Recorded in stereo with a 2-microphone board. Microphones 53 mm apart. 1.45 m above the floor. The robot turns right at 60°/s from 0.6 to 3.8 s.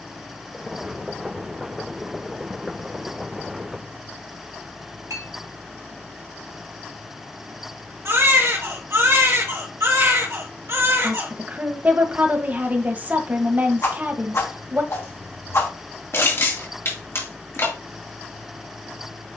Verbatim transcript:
As for the crew, they were probably having their supper in the men's cabins. What?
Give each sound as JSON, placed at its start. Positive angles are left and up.
{"t": 5.1, "sound": "a clink", "side_deg": -80, "distance_m": 3.5}
{"t": 8.1, "sound": "a baby crying", "side_deg": -55, "distance_m": 2.0}
{"t": 11.0, "sound": "a woman speaking", "side_deg": -35, "distance_m": 1.4}
{"t": 13.8, "sound": "a whoosh", "side_deg": 60, "distance_m": 2.0}
{"t": 16.1, "sound": "crushing", "side_deg": 55, "distance_m": 2.5}